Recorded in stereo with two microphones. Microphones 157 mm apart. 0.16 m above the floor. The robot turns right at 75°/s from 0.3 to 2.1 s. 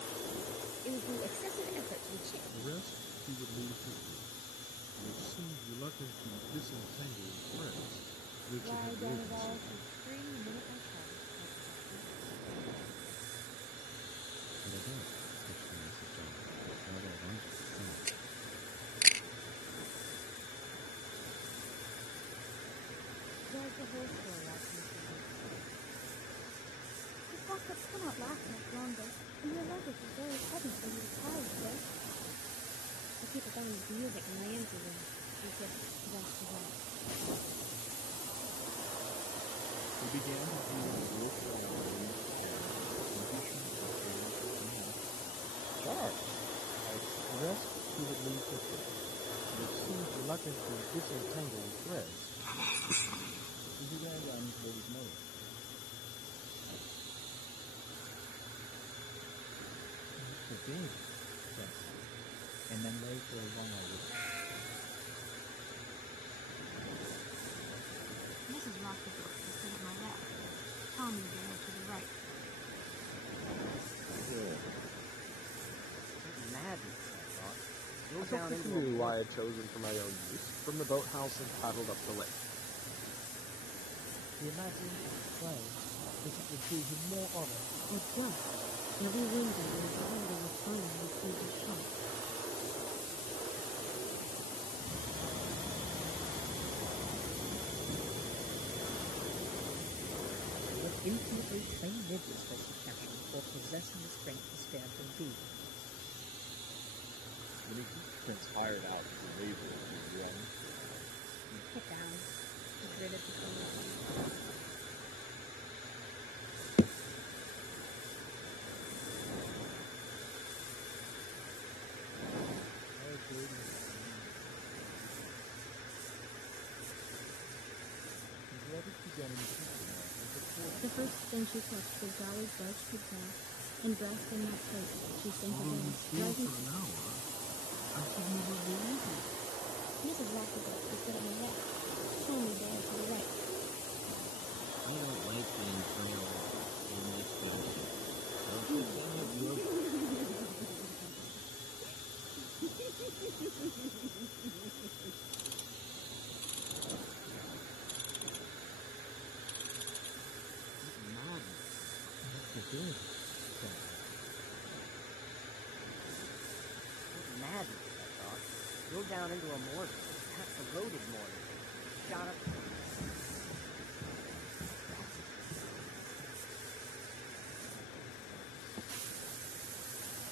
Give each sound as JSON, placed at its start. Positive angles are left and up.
{"t": 0.8, "sound": "a woman speaking", "azimuth_deg": 125}
{"t": 2.5, "sound": "a man speaking", "side_deg": 30}
{"t": 8.6, "sound": "a woman speaking", "side_deg": -55}
{"t": 14.7, "sound": "a man speaking", "side_deg": -50}
{"t": 18.1, "sound": "a camera shutter", "side_deg": -60}
{"t": 23.5, "sound": "a woman speaking", "side_deg": 20}
{"t": 27.3, "sound": "a woman speaking", "side_deg": 10}
{"t": 33.2, "sound": "a woman speaking", "side_deg": -55}
{"t": 40.0, "sound": "a man speaking", "side_deg": 70}
{"t": 45.8, "sound": "a man speaking", "side_deg": -5}
{"t": 47.3, "sound": "a man speaking", "side_deg": -10}
{"t": 52.4, "sound": "a sneeze", "side_deg": 15}
{"t": 53.7, "sound": "a man speaking", "side_deg": 70}
{"t": 60.2, "sound": "a man speaking", "side_deg": 65}
{"t": 64.1, "sound": "a cat meowing", "side_deg": -10}
{"t": 68.5, "sound": "a woman speaking", "side_deg": -5}
{"t": 74.2, "sound": "a man speaking", "side_deg": -70}
{"t": 76.2, "sound": "a man speaking", "side_deg": 0}
{"t": 78.2, "sound": "a man speaking", "side_deg": 25}
{"t": 84.4, "sound": "a man speaking", "side_deg": -20}
{"t": 87.9, "sound": "a woman speaking", "side_deg": 30}
{"t": 94.8, "sound": "ticking", "side_deg": -65}
{"t": 100.8, "sound": "a man speaking", "side_deg": -80}
{"t": 107.7, "sound": "a man speaking", "side_deg": -70}
{"t": 111.7, "sound": "a woman speaking", "side_deg": -80}
{"t": 116.8, "sound": "a thud", "side_deg": 55}
{"t": 123.0, "sound": "a man speaking", "side_deg": 75}
{"t": 128.5, "sound": "a man speaking", "side_deg": 35}
{"t": 130.8, "sound": "a woman speaking", "side_deg": -30}
{"t": 135.5, "sound": "a man speaking", "side_deg": 15}
{"t": 140.0, "sound": "a woman speaking", "side_deg": 40}
{"t": 144.8, "sound": "a man speaking", "side_deg": -35}
{"t": 148.7, "sound": "laughter", "side_deg": -55}
{"t": 155.3, "sound": "ticking", "side_deg": 10}
{"t": 160.8, "sound": "a man speaking", "side_deg": -25}
{"t": 162.2, "sound": "a man speaking", "side_deg": 75}
{"t": 167.1, "sound": "a man speaking", "side_deg": 10}
{"t": 172.5, "sound": "running footsteps", "side_deg": 5}
{"t": 178.8, "sound": "a thud", "side_deg": -40}